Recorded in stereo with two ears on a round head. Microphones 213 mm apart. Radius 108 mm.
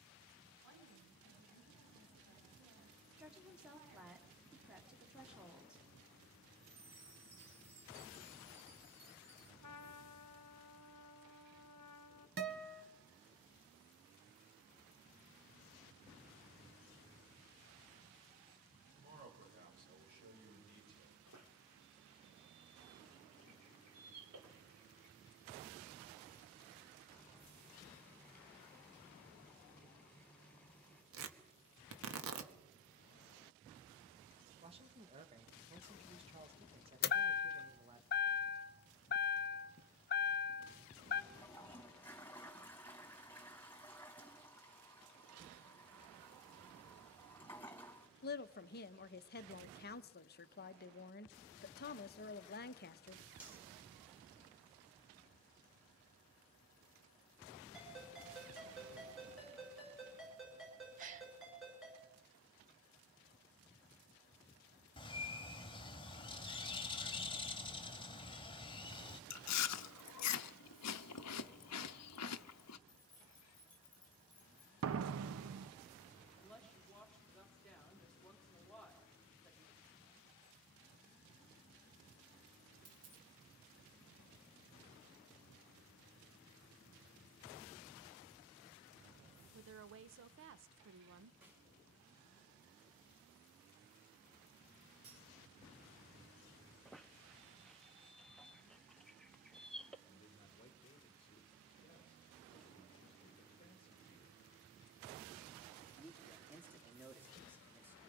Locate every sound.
0.6 s a woman speaking: 90° right, 6.5 m
3.2 s a woman speaking: 5° right (ahead or behind), 2.5 m
6.6 s a chime: 25° right (ahead or behind), 2.5 m
9.6 s a trumpet: 70° left (ahead or behind), 0.9 m
12.4 s a guitar: 55° right (ahead or behind), 1.8 m
19.0 s a man speaking: 40° right (ahead or behind), 5 m
21.3 s a squeak: 75° right (ahead or behind), 2.5 m
27.1 s boiling: 5° left (ahead or behind), 3.5 m
31.1 s tearing paper: 60° right (ahead or behind), 1.6 m
34.6 s a man speaking: 25° right (ahead or behind), 1.4 m
37.0 s a chime: 40° left (ahead or behind), 0.5 m
41.3 s a toilet flushing: 10° left (ahead or behind), 3 m
48.2 s a woman speaking: 45° left (ahead or behind), 0.7 m
53.4 s cutlery clinking: 5° right (ahead or behind), 8.5 m
57.7 s a ringtone: centre (ahead or behind), 9 m
61.0 s a gasp: 35° right (ahead or behind), 1.0 m
65.0 s a bird: 20° left (ahead or behind), 1.1 m
69.3 s chewing: 70° left (ahead or behind), 0.7 m
72.9 s keys jangling: 20° left (ahead or behind), 3 m
74.8 s a door slam: 60° right (ahead or behind), 0.6 m
76.4 s a woman speaking: 5° left (ahead or behind), 2.5 m
82.8 s a dropped coin: 65° right (ahead or behind), 3.5 m
89.5 s a woman speaking: 55° right (ahead or behind), 0.8 m
91.4 s a snare drum: 10° right (ahead or behind), 5 m
95.0 s cutlery clinking: 60° right (ahead or behind), 9 m
96.8 s a squeak: centre (ahead or behind), 0.6 m
100.1 s a man speaking: 25° left (ahead or behind), 1.7 m
106.0 s a man speaking: 10° right (ahead or behind), 2.5 m